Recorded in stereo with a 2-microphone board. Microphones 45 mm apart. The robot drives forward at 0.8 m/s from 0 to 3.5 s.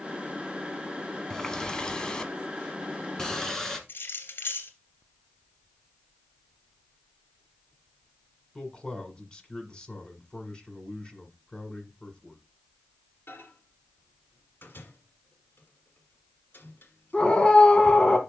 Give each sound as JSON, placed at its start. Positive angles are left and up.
{"t": 1.3, "sound": "a running tap", "side_deg": 15, "distance_m": 1.0}
{"t": 3.9, "sound": "keys jangling", "side_deg": 60, "distance_m": 2.5}
{"t": 8.6, "sound": "a man speaking", "side_deg": 20, "distance_m": 1.5}
{"t": 13.3, "sound": "a microwave", "side_deg": 55, "distance_m": 2.0}
{"t": 17.1, "sound": "a scream", "side_deg": 25, "distance_m": 1.6}